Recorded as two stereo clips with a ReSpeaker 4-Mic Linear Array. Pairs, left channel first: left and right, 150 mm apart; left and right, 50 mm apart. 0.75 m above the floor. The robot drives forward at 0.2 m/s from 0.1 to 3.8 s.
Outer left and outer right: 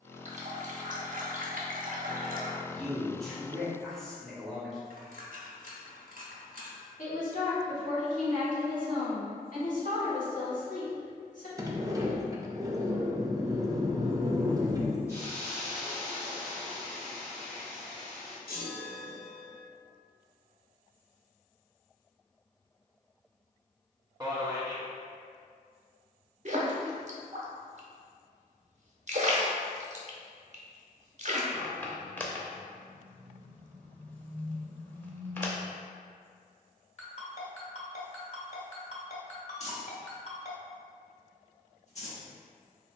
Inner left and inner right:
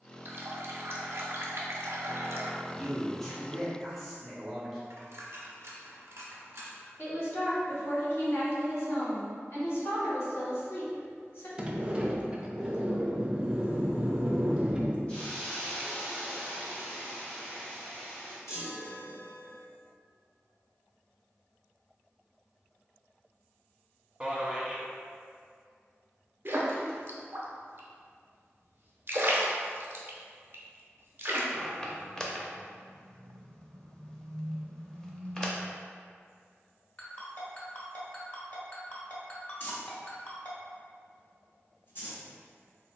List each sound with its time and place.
0.2 s a running tap: 50° right (ahead or behind), 0.7 m; by 2.5 s 65° right (ahead or behind), 0.6 m
2.6 s a man speaking: centre (ahead or behind), 1.4 m
4.9 s a dropped coin: 65° right (ahead or behind), 0.9 m
7.0 s a woman speaking: 60° left (ahead or behind), 1.7 m
11.6 s a sliding door: 20° right (ahead or behind), 0.6 m
15.1 s a hiss: 20° left (ahead or behind), 1.7 m
18.5 s a chime: 80° left, 1.2 m
24.2 s a man speaking: 10° right (ahead or behind), 0.7 m
26.4 s a splash: 50° right (ahead or behind), 0.7 m
31.5 s a squeak: 10° left (ahead or behind), 0.7 m
37.0 s a ringtone: 50° left (ahead or behind), 1.3 m
39.6 s crumpling: 50° left (ahead or behind), 1.5 m